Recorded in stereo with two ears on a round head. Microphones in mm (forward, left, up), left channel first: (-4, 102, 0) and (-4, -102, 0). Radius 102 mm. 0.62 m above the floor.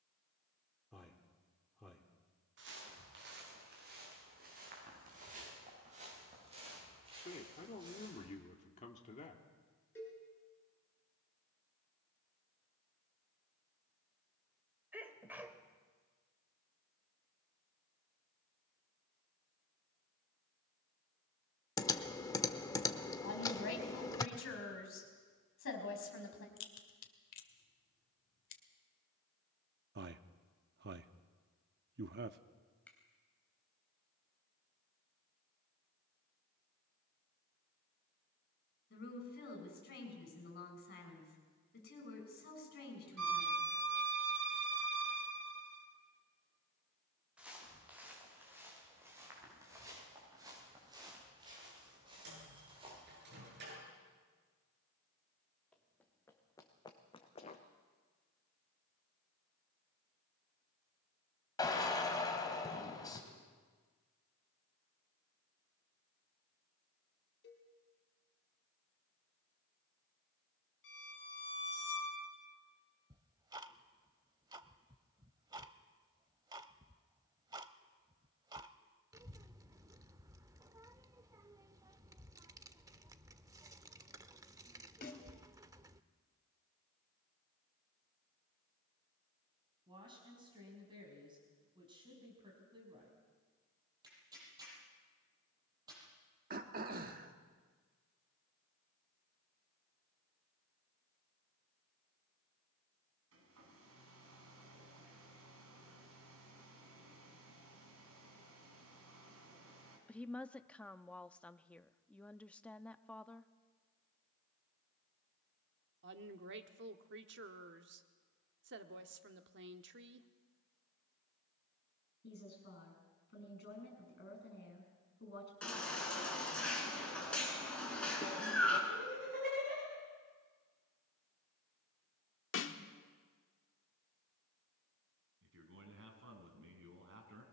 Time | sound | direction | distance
0.9 | a man speaking | centre (ahead or behind) | 2 m
2.6 | footsteps | 55° right (ahead or behind) | 9.5 m
7.2 | a man speaking | 30° left (ahead or behind) | 1.9 m
9.9 | a cowbell | 10° left (ahead or behind) | 6.5 m
14.9 | a sneeze | 10° right (ahead or behind) | 2.5 m
21.8 | typing on a keyboard | 15° left (ahead or behind) | 1.0 m
23.2 | a woman speaking | 65° left (ahead or behind) | 4.5 m
26.6 | a crack | 60° left (ahead or behind) | 2 m
29.9 | a man speaking | 45° right (ahead or behind) | 0.8 m
32.9 | a finger snap | 5° left (ahead or behind) | 4 m
38.9 | a woman speaking | 45° left (ahead or behind) | 6.5 m
43.2 | a violin | 75° right (ahead or behind) | 3 m
47.4 | footsteps | 5° right (ahead or behind) | 8 m
52.2 | a microwave | 50° right (ahead or behind) | 9 m
55.7 | running footsteps | 5° left (ahead or behind) | 3.5 m
61.6 | a drill | 15° left (ahead or behind) | 3 m
67.4 | a cowbell | 50° left (ahead or behind) | 4 m
70.8 | a violin | 50° left (ahead or behind) | 5.5 m
73.1 | ticking | 20° right (ahead or behind) | 0.8 m
79.1 | a child speaking | 15° right (ahead or behind) | 0.9 m
85.0 | a snare drum | 45° left (ahead or behind) | 3 m
89.9 | a woman speaking | 20° right (ahead or behind) | 4.5 m
94.0 | tearing paper | 20° right (ahead or behind) | 8 m
96.5 | throat clearing | 40° right (ahead or behind) | 1.4 m
103.3 | a hair dryer | 70° right (ahead or behind) | 5 m
110.1 | a woman speaking | 5° left (ahead or behind) | 0.6 m
116.0 | a woman speaking | 50° right (ahead or behind) | 1.2 m
122.2 | a woman speaking | 50° left (ahead or behind) | 7 m
125.6 | a baby crying | 5° left (ahead or behind) | 5 m
128.9 | laughter | 40° right (ahead or behind) | 6 m
132.5 | a snare drum | 60° left (ahead or behind) | 1.4 m
135.4 | a man speaking | 60° right (ahead or behind) | 5 m